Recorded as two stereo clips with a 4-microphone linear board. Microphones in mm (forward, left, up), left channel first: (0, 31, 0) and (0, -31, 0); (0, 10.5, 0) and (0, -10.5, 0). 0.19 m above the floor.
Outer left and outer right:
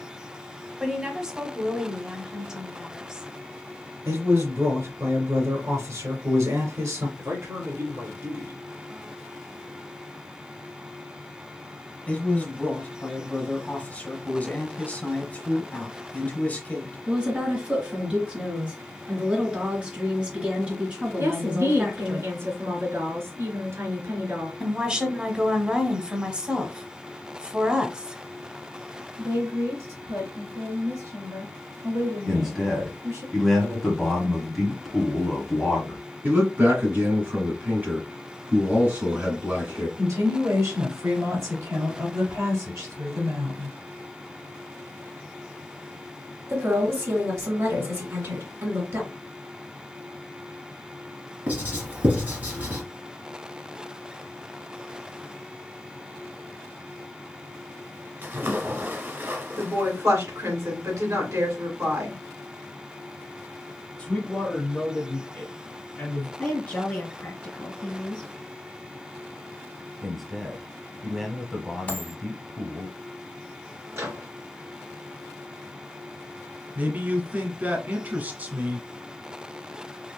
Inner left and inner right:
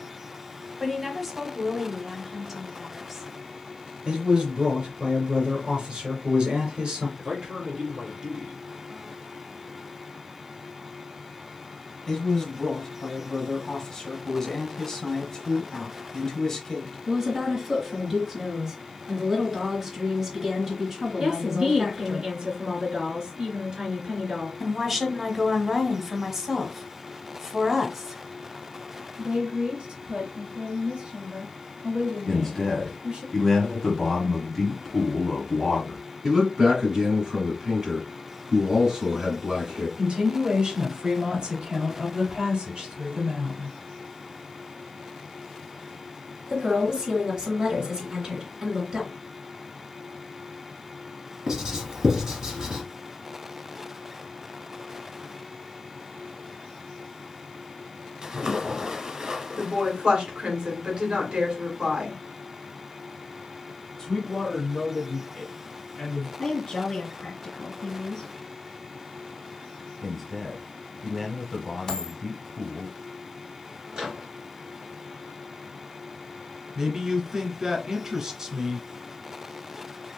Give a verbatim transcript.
But he never spoke willingly on hunting matters. It was brought by a brother officer who was at his side. If I turn to do my duty. It was brought by a brother officer who was at his side throughout and who escaped. It was about a foot from Duke's nose, and the little dog's dreams began to be troubled yes, by his indeed, olfactory. Yes, indeed, came an answer from all the dolls, even the tiny penny doll. And why shouldn't I go on writing for myself? For us? They agreed to put Nicola in this chamber. Instead, he landed at the bottom of a deep pool of water. He looked back again from the painter, who also had black hair. Continuation of Fremont's account of the passage through the mountain. The girl was sealing up some letters as he entered and looked up. The boy flushed crimson, but did not dare to reply. Sweetwater noted and I am jolly unpractical, he mused. Instead, he landed at the bottom of a deep pool. Maybe you think that interests me.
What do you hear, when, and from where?
0.8 s a woman speaking: 10° right (ahead or behind), 1.0 m
4.0 s a man speaking: 60° right (ahead or behind), 2.5 m
7.2 s a man speaking: 45° right (ahead or behind), 2 m
12.1 s a man speaking: 25° left (ahead or behind), 1.3 m
17.1 s a woman speaking: 20° right (ahead or behind), 1.7 m
21.2 s a woman speaking: 50° right (ahead or behind), 2.5 m
24.6 s a woman speaking: 15° right (ahead or behind), 1.0 m
29.2 s a woman speaking: 55° right (ahead or behind), 3 m
32.3 s a man speaking: centre (ahead or behind), 1.3 m
36.2 s a man speaking: 35° right (ahead or behind), 1.8 m
40.0 s a woman speaking: 60° right (ahead or behind), 2.5 m
46.5 s a woman speaking: 40° right (ahead or behind), 2.5 m
51.5 s writing: 30° right (ahead or behind), 2 m
58.2 s a splash: 40° right (ahead or behind), 1.1 m
59.6 s a woman speaking: 55° right (ahead or behind), 2.5 m
64.0 s a man speaking: 20° left (ahead or behind), 2.5 m
66.4 s a woman speaking: 20° left (ahead or behind), 1.6 m
70.0 s a man speaking: centre (ahead or behind), 1.0 m
71.9 s a dropped coin: 20° left (ahead or behind), 2 m
73.9 s a microwave: 45° right (ahead or behind), 2 m
76.8 s a man speaking: 30° right (ahead or behind), 1.4 m